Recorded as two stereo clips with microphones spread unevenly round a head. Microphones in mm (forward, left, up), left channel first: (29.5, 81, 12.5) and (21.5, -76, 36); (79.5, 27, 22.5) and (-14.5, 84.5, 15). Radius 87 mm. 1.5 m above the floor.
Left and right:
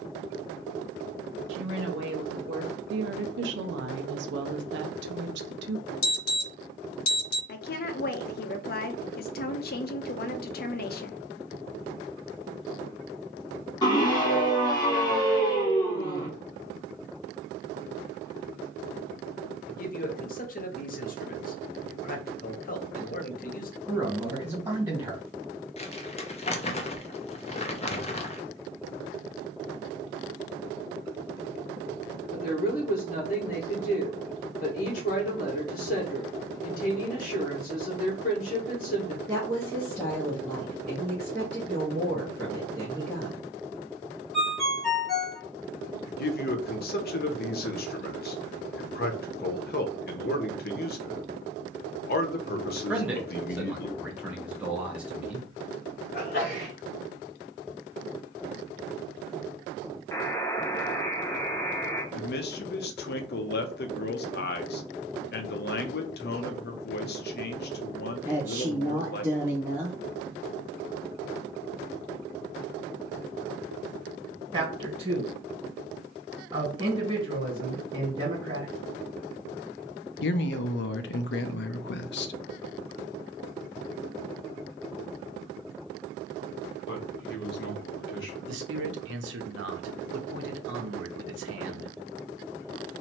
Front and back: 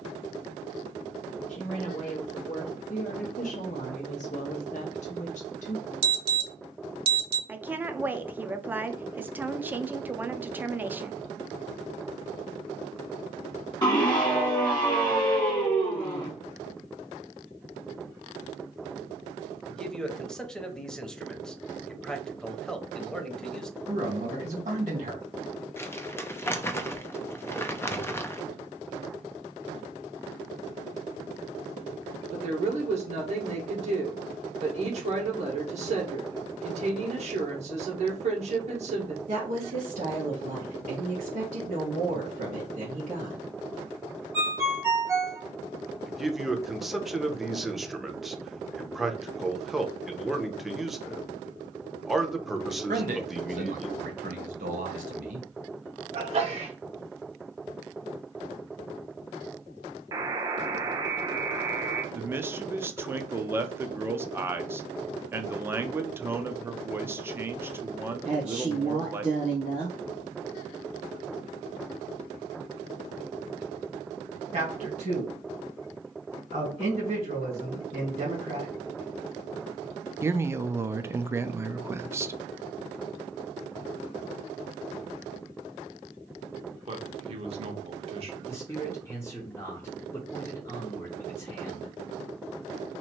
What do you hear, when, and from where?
1.5 s a woman speaking: 85° right, 0.7 m
2.9 s a woman speaking: 85° right, 0.7 m
6.0 s an alarm: 120° left, 1.8 m
7.5 s a woman speaking: 75° left, 0.7 m
13.8 s a scream: 20° left, 1.0 m
19.7 s a man speaking: 55° left, 1.0 m
23.9 s a man speaking: 170° right, 2.0 m
25.8 s crumpling: 35° left, 0.7 m
32.3 s a woman speaking: 130° left, 1.5 m
39.3 s a woman speaking: 170° left, 1.2 m
44.3 s a ringtone: 160° right, 1.0 m
46.1 s a man speaking: 60° left, 0.9 m
52.9 s a man speaking: 175° right, 1.0 m
56.1 s a sneeze: 120° left, 1.7 m
60.1 s a buzzer: 165° left, 0.6 m
62.1 s a man speaking: 80° left, 0.7 m
68.2 s a man speaking: 165° right, 0.5 m
74.5 s a man speaking: 165° right, 1.9 m
80.2 s a man speaking: 80° left, 0.5 m
86.9 s a man speaking: 120° left, 1.3 m
88.5 s a man speaking: 105° right, 1.0 m